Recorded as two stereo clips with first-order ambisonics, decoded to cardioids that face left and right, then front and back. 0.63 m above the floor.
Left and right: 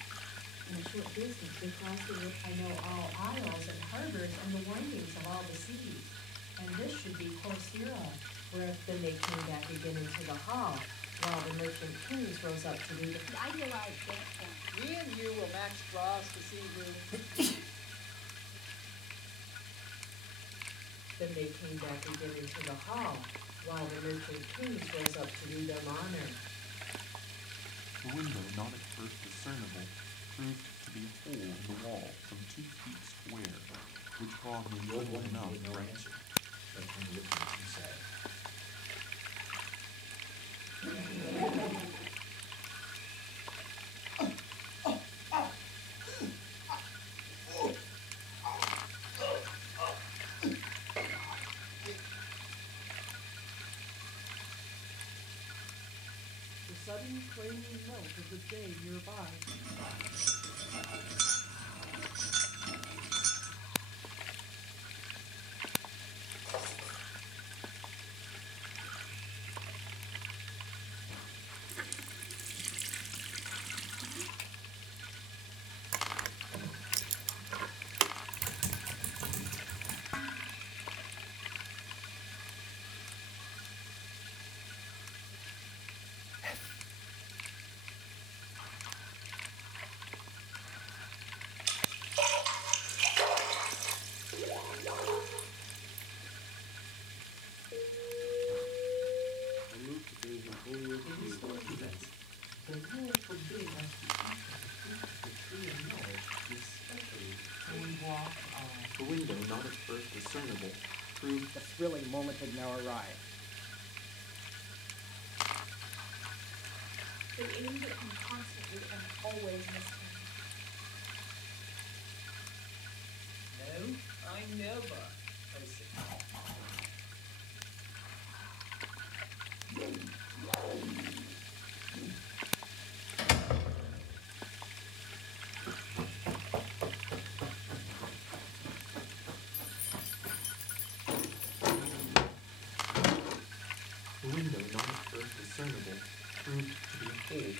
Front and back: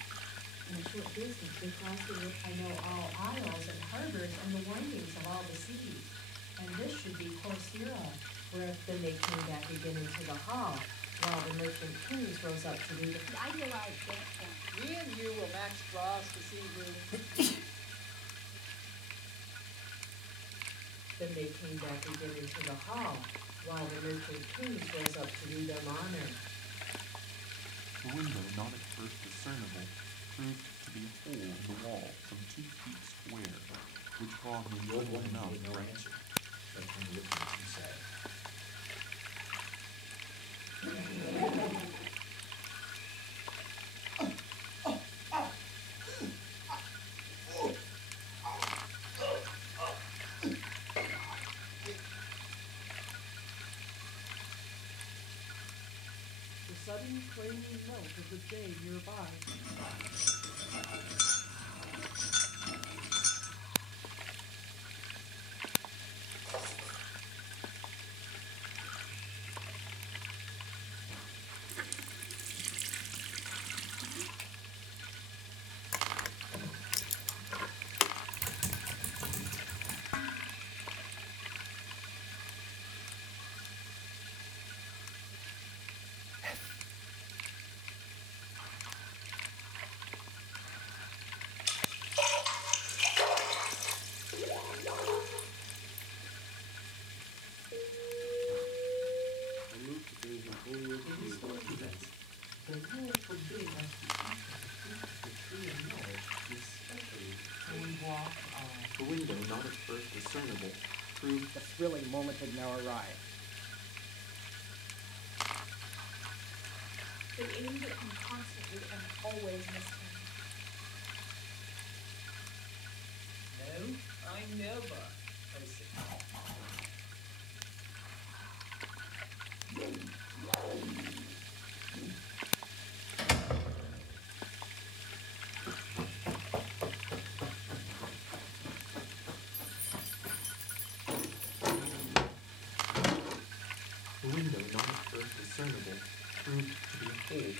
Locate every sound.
0.7 s a woman speaking: 80° left, 2 m
2.4 s a woman speaking: 50° left, 4.5 m
8.9 s a woman speaking: 75° left, 2.5 m
13.3 s a woman speaking: 90° left, 1.0 m
14.7 s a woman speaking: 110° left, 1.4 m
17.1 s a sneeze: 10° left, 1.6 m
21.2 s a woman speaking: 75° left, 4 m
28.0 s a man speaking: 160° left, 0.9 m
34.9 s a man speaking: straight ahead, 2 m
40.8 s laughter: 15° right, 2.5 m
44.2 s a shout: 90° left, 3.5 m
51.0 s a piano: 30° right, 1.8 m
56.7 s a woman speaking: 20° right, 1.3 m
59.5 s cutlery clinking: 45° right, 3 m
66.5 s a drawer: 100° left, 1.3 m
71.7 s a running tap: 150° right, 0.6 m
74.4 s a finger snap: 85° left, 4 m
75.9 s crushing: 65° right, 0.6 m
78.3 s typing on a keyboard: 110° right, 1.5 m
80.1 s dishes clattering: 5° left, 0.7 m
86.4 s whispering: 145° left, 0.5 m
91.7 s a splash: 60° right, 4 m
97.7 s an alarm: 55° left, 2.0 m
99.7 s a man speaking: 150° left, 0.9 m
101.0 s a man speaking: 45° left, 3.5 m
107.6 s a woman speaking: 50° left, 4.5 m
109.0 s a man speaking: 45° left, 1.6 m
111.5 s a man speaking: 170° right, 0.6 m
117.4 s a woman speaking: 75° right, 2 m
123.5 s a man speaking: 65° left, 2.5 m
125.9 s a zipper: 50° left, 4 m
129.7 s a whoosh: 65° left, 1.5 m
133.2 s a door slam: 75° left, 1.6 m
135.7 s running footsteps: 105° right, 3 m; by 140.5 s 50° right, 3 m
139.5 s keys jangling: 70° left, 2.5 m
141.1 s a drawer: 80° left, 0.6 m
144.2 s a man speaking: 10° right, 1.8 m